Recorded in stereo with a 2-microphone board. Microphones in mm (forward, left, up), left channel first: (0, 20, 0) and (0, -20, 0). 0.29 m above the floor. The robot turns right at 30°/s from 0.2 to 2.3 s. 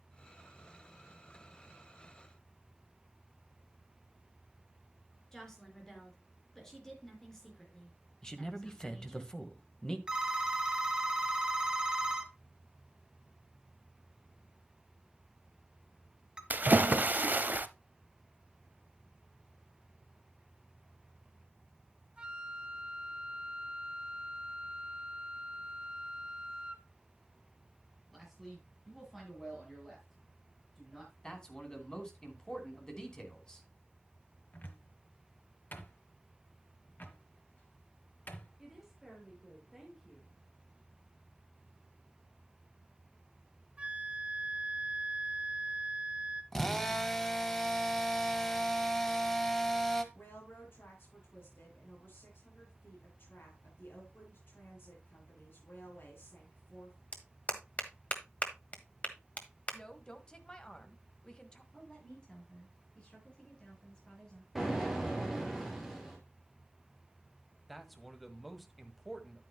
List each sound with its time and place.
5.3 s a woman speaking: 10° left (ahead or behind), 4 m
8.2 s a man speaking: 15° left (ahead or behind), 1.3 m
10.1 s a phone ringing: 20° right (ahead or behind), 1.4 m
16.5 s a splash: 45° right (ahead or behind), 0.7 m
22.2 s a flute: 25° right (ahead or behind), 0.7 m
28.1 s a man speaking: centre (ahead or behind), 7.5 m
31.2 s a man speaking: 15° left (ahead or behind), 3 m
34.5 s a cupboard door: 45° left (ahead or behind), 1.3 m
38.6 s a woman speaking: 5° right (ahead or behind), 5.5 m
43.8 s a flute: 30° right (ahead or behind), 1.0 m
46.5 s a drill: 10° left (ahead or behind), 1.4 m
50.1 s a woman speaking: 50° left (ahead or behind), 6.5 m
57.1 s a clap: 35° left (ahead or behind), 1.4 m
59.7 s a woman speaking: 20° left (ahead or behind), 1.5 m
61.7 s a woman speaking: 20° left (ahead or behind), 7 m
64.5 s an explosion: centre (ahead or behind), 5 m
67.7 s a man speaking: centre (ahead or behind), 1.5 m